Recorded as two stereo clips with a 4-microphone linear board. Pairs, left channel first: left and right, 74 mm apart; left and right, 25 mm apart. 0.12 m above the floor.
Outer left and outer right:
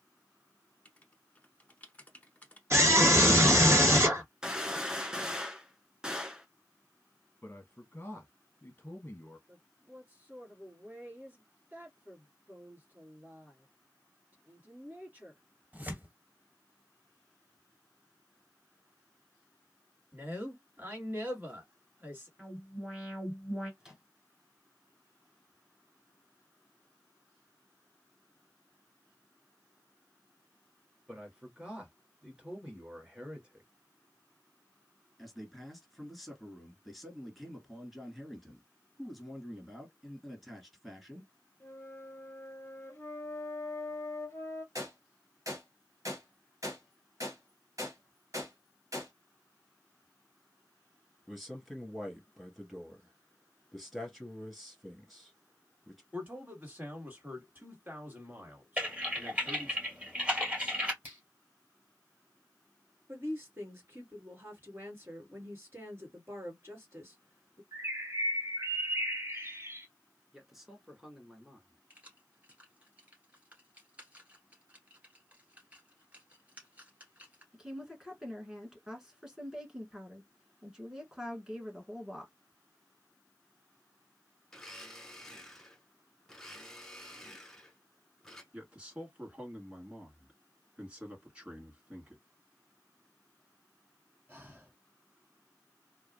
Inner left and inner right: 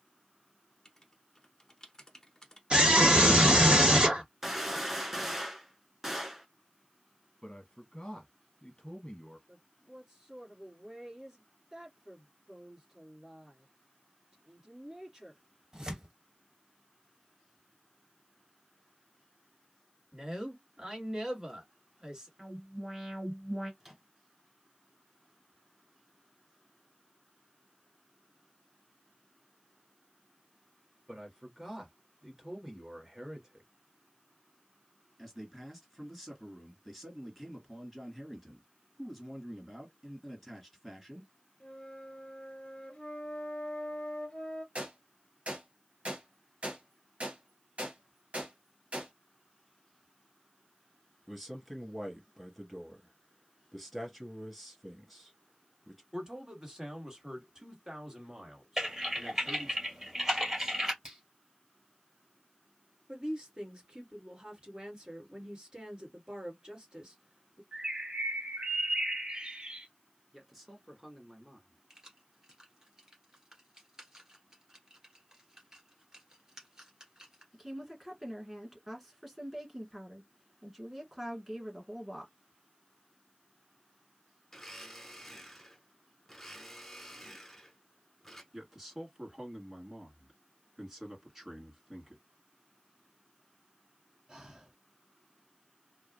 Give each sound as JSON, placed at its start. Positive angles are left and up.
{"t": 0.8, "sound": "writing", "side_deg": 20, "distance_m": 0.9}
{"t": 2.7, "sound": "a scream", "side_deg": -40, "distance_m": 2.0}
{"t": 4.4, "sound": "a gunshot", "side_deg": -10, "distance_m": 0.8}
{"t": 7.4, "sound": "a man speaking", "side_deg": 25, "distance_m": 1.2}
{"t": 9.5, "sound": "a woman speaking", "side_deg": -25, "distance_m": 1.9}
{"t": 15.7, "sound": "tearing paper", "side_deg": -25, "distance_m": 1.6}
{"t": 20.1, "sound": "a man speaking", "side_deg": -30, "distance_m": 1.8}
{"t": 22.4, "sound": "an alarm", "side_deg": -10, "distance_m": 2.0}
{"t": 23.8, "sound": "a microwave", "side_deg": -10, "distance_m": 1.4}
{"t": 31.1, "sound": "a man speaking", "side_deg": -15, "distance_m": 1.9}
{"t": 35.2, "sound": "a man speaking", "side_deg": 0, "distance_m": 1.5}
{"t": 41.6, "sound": "a flute", "side_deg": 40, "distance_m": 1.1}
{"t": 44.8, "sound": "a gunshot", "side_deg": -50, "distance_m": 1.7}
{"t": 51.3, "sound": "a man speaking", "side_deg": -5, "distance_m": 2.5}
{"t": 56.1, "sound": "a man speaking", "side_deg": -25, "distance_m": 1.8}
{"t": 58.8, "sound": "typing on a keyboard", "side_deg": -15, "distance_m": 2.5}
{"t": 61.0, "sound": "a finger snap", "side_deg": -20, "distance_m": 2.5}
{"t": 63.1, "sound": "a woman speaking", "side_deg": -30, "distance_m": 1.9}
{"t": 67.7, "sound": "a bird", "side_deg": -35, "distance_m": 1.0}
{"t": 70.3, "sound": "a man speaking", "side_deg": -5, "distance_m": 1.3}
{"t": 71.9, "sound": "keys jangling", "side_deg": -20, "distance_m": 1.6}
{"t": 77.5, "sound": "a woman speaking", "side_deg": -5, "distance_m": 1.4}
{"t": 84.5, "sound": "a blender", "side_deg": 10, "distance_m": 0.9}
{"t": 88.5, "sound": "a man speaking", "side_deg": -15, "distance_m": 1.6}
{"t": 94.3, "sound": "breathing", "side_deg": -30, "distance_m": 1.7}